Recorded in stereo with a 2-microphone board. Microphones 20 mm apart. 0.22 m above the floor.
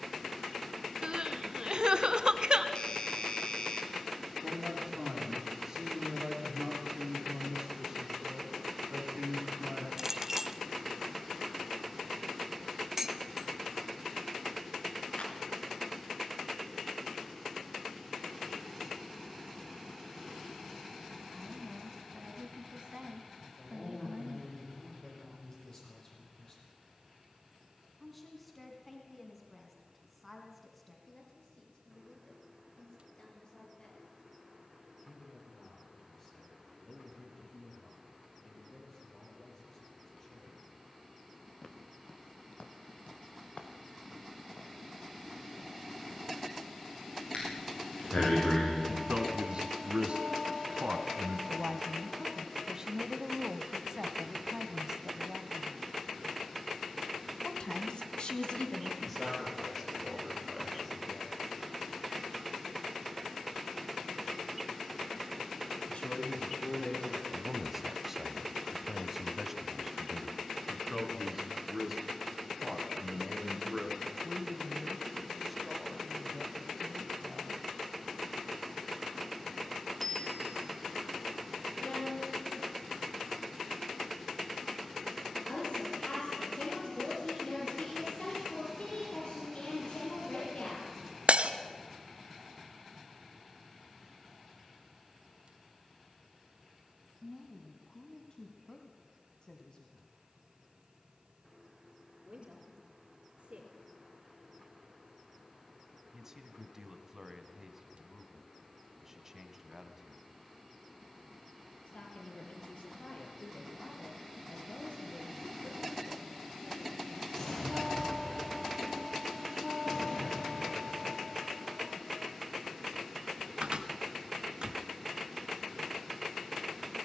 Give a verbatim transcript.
Oh, God. Conscience stirred faintly in his breast, but he silenced its stir. He left his seat in the window and sat down beside the bed. Think of it now, he said. There is no taking it back. The regrets of all vices is children. He felt his wrist taut in it. The wise woman took it, for she made it a rule to accept every kindness that was offered her. Sometimes she was even he sacrificed the older kindness again. So he was born able to a woman sat beside him, preparing some vegetables for dinner. He felt his wrist taut in an iron grip. Were you the minister of the star in the depth of the cloud? Said Isabel. Winter. Sick. He had seen a good deal of flurry and haste and movement, but she changed her attitude. Stock in emergency supply of food and water, as well as emergency equipment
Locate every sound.
1.0 s crying: 45° right (ahead or behind), 0.9 m
2.8 s a doorbell: 50° left (ahead or behind), 2.5 m
4.4 s a man speaking: 30° right (ahead or behind), 4.5 m
10.0 s a clink: 20° right (ahead or behind), 0.8 m
13.0 s dishes clattering: 20° right (ahead or behind), 0.7 m
15.2 s a clap: 60° left (ahead or behind), 2.5 m
21.3 s a woman speaking: 45° right (ahead or behind), 1.5 m
23.4 s a man speaking: 30° left (ahead or behind), 8.5 m
28.0 s a woman speaking: 5° left (ahead or behind), 2.5 m
31.1 s a woman speaking: 45° left (ahead or behind), 5.5 m
35.0 s a man speaking: 20° left (ahead or behind), 7 m
41.6 s footsteps: 25° left (ahead or behind), 2.5 m; by 47.2 s 55° left (ahead or behind), 7 m
47.3 s breathing: 80° left, 6 m
48.9 s a man speaking: 55° right (ahead or behind), 1.9 m
51.5 s a woman speaking: 30° right (ahead or behind), 1.4 m
57.4 s a woman speaking: 45° left (ahead or behind), 2 m
59.0 s a man speaking: 10° left (ahead or behind), 6.5 m
65.9 s a man speaking: 55° left (ahead or behind), 2.5 m
67.3 s a man speaking: 15° right (ahead or behind), 1.1 m
70.7 s a man speaking: 10° right (ahead or behind), 3 m
74.2 s a man speaking: 5° right (ahead or behind), 1.8 m
80.0 s a bicycle bell: 20° left (ahead or behind), 5.5 m
81.8 s a violin: 65° left (ahead or behind), 5.5 m
85.5 s a woman speaking: 60° left (ahead or behind), 6 m
91.3 s breaking glass: 75° right (ahead or behind), 0.9 m
97.2 s a woman speaking: 45° left (ahead or behind), 1.6 m
102.2 s a woman speaking: 70° right (ahead or behind), 4.5 m
106.1 s a man speaking: 20° right (ahead or behind), 1.7 m
111.9 s a woman speaking: 75° left (ahead or behind), 4.5 m
117.3 s an explosion: 35° left (ahead or behind), 5.5 m
123.6 s a cupboard door: 55° right (ahead or behind), 1.3 m